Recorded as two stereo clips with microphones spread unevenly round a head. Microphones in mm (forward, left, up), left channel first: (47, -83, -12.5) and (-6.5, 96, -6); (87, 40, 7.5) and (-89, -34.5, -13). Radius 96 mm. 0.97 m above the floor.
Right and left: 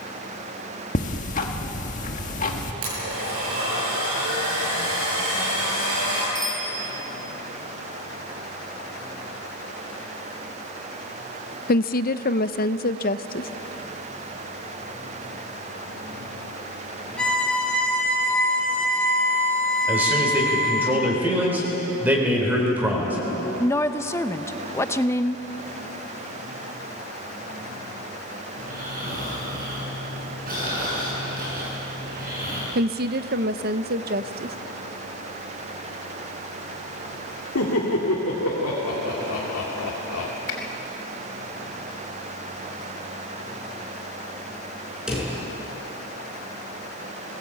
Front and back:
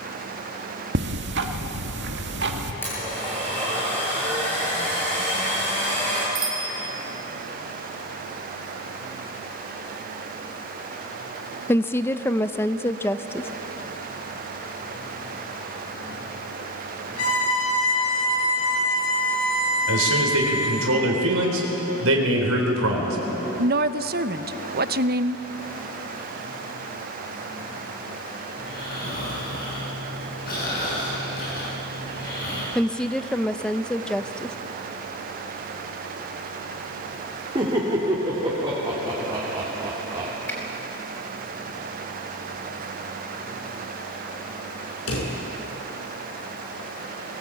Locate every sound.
0.9 s ticking: 125° right, 1.3 m
2.8 s a blender: 105° left, 10 m
6.3 s a bicycle bell: straight behind, 3 m
11.7 s a woman speaking: 60° right, 0.5 m
17.2 s a violin: 15° left, 6 m
19.9 s a man speaking: 170° right, 3.5 m
23.6 s a woman speaking: 145° right, 0.7 m
28.6 s snoring: 65° left, 8 m
32.8 s a woman speaking: 115° left, 0.6 m
37.5 s laughter: 90° right, 2 m
40.5 s a finger snap: 55° right, 4 m
45.1 s a drawer: 20° left, 5.5 m